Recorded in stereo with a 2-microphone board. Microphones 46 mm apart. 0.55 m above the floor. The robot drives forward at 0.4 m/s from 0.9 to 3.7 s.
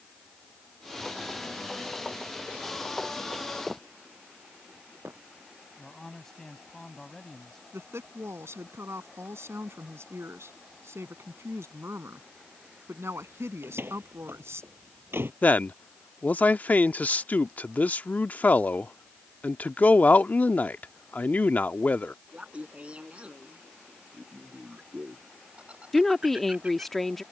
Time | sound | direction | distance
3.7 | footsteps | 10° left (ahead or behind) | ?
5.8 | a man speaking | 10° left (ahead or behind) | ?
7.7 | a woman speaking | 80° right | ?
13.6 | a door slam | 60° right (ahead or behind) | ?
15.4 | a man speaking | 40° left (ahead or behind) | ?
22.3 | laughter | 25° right (ahead or behind) | ?
25.9 | a woman speaking | 5° left (ahead or behind) | ?